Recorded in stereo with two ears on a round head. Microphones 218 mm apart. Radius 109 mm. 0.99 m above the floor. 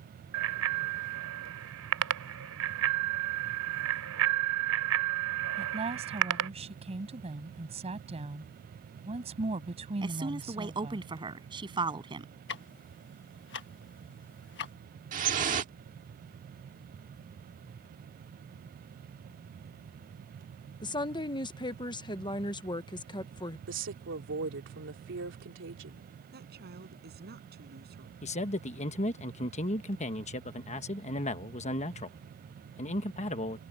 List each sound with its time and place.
0.3 s a bicycle bell: 70° right (ahead or behind)
5.6 s a woman speaking: 25° right (ahead or behind)
10.0 s a woman speaking: 20° right (ahead or behind)
12.5 s ticking: 50° left (ahead or behind)
15.1 s dripping: 35° right (ahead or behind)
20.8 s a woman speaking: 20° left (ahead or behind)
23.7 s a woman speaking: 55° right (ahead or behind)
26.3 s a woman speaking: 45° right (ahead or behind)
28.2 s a man speaking: 30° left (ahead or behind)